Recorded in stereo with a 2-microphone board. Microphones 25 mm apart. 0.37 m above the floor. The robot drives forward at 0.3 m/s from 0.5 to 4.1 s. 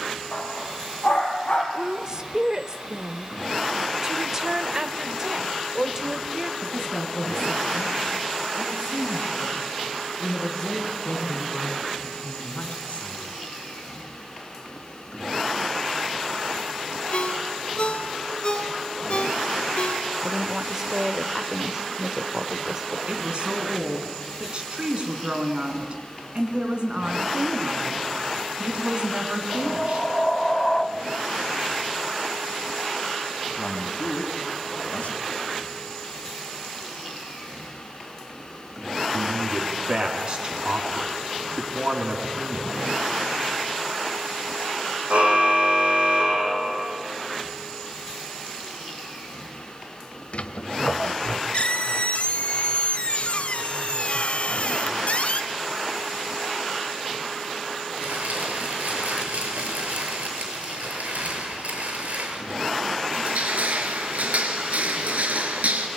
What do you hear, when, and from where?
0.3 s a dog barking: 40° left (ahead or behind), 4 m; by 1.6 s 35° left (ahead or behind), 4 m
1.7 s a woman speaking: 30° right (ahead or behind), 1.1 m; by 6.5 s 25° right (ahead or behind), 1.3 m
6.6 s a woman speaking: 20° left (ahead or behind), 4.5 m
11.1 s a woman speaking: 75° left (ahead or behind), 3.5 m
17.1 s a ringtone: 40° left (ahead or behind), 2.5 m
20.2 s a woman speaking: 20° right (ahead or behind), 1.1 m
23.1 s a woman speaking: 40° right (ahead or behind), 4.5 m
29.5 s a whoosh: 15° left (ahead or behind), 0.9 m
33.5 s a man speaking: 65° left (ahead or behind), 3 m
39.1 s a man speaking: 40° right (ahead or behind), 4 m
45.1 s a car horn: 55° right (ahead or behind), 7.5 m
50.3 s a squeak: 55° left (ahead or behind), 1.1 m
58.0 s crumpling: 80° right, 8 m
63.1 s crushing: 70° right (ahead or behind), 3.5 m